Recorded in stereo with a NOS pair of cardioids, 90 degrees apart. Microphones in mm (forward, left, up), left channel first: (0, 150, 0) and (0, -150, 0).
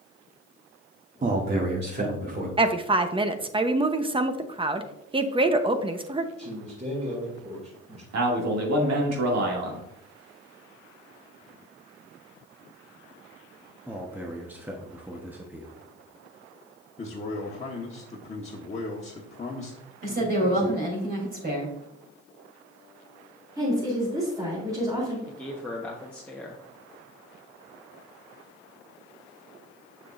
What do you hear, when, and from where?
1.2 s a man speaking: 30° right, 0.9 m; by 2.5 s 40° right, 2.5 m
2.6 s a woman speaking: 20° right, 0.8 m
6.4 s a man speaking: 20° right, 2.5 m
8.1 s a man speaking: 65° right, 2.5 m
13.9 s a man speaking: 5° right, 1.0 m
17.0 s a man speaking: 25° left, 1.3 m
20.0 s a woman speaking: 35° right, 3 m
23.6 s a woman speaking: 15° right, 3 m
25.3 s a man speaking: 5° left, 1.1 m